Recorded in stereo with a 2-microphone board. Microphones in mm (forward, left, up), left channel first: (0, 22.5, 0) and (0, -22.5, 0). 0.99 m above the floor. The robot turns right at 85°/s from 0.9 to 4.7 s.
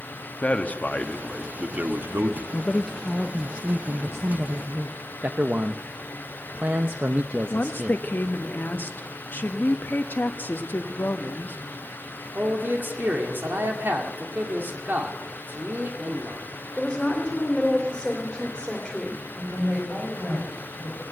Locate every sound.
0.4 s a man speaking: 140° left, 1.3 m; by 2.4 s 90° right, 1.3 m
2.5 s a woman speaking: 120° left, 0.9 m; by 5.0 s 50° right, 0.9 m
5.2 s a man speaking: 45° right (ahead or behind), 0.8 m
7.5 s a woman speaking: 50° left (ahead or behind), 1.3 m
12.3 s a man speaking: 50° right (ahead or behind), 2.5 m
16.8 s a woman speaking: 15° left (ahead or behind), 2.5 m
19.4 s a woman speaking: 45° right (ahead or behind), 5.5 m